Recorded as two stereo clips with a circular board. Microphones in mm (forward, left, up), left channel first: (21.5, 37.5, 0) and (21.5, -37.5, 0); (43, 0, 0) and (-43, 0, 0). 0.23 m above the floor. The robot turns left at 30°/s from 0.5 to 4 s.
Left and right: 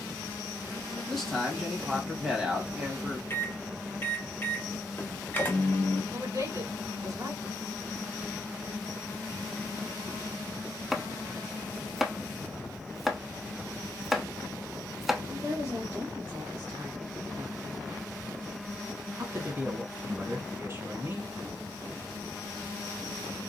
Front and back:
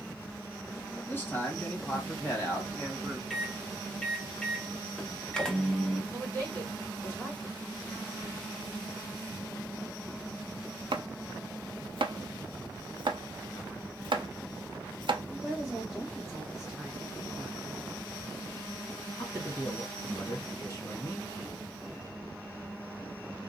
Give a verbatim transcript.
This time, Jenny popped her head out and for... Lord David was right. Where was old Jenkins all this time? How could there be a wolf, Mother? You're showing me.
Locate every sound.
1.1 s a man speaking: 15° left, 1.4 m; by 3.2 s 50° right, 1.4 m
3.3 s a microwave: 90° left, 0.8 m; by 6.0 s 70° left, 0.8 m
6.1 s a woman speaking: 60° right, 2.5 m
10.9 s chopping: 175° right, 0.5 m
15.3 s a woman speaking: 105° right, 2.0 m
19.2 s a man speaking: 45° right, 1.8 m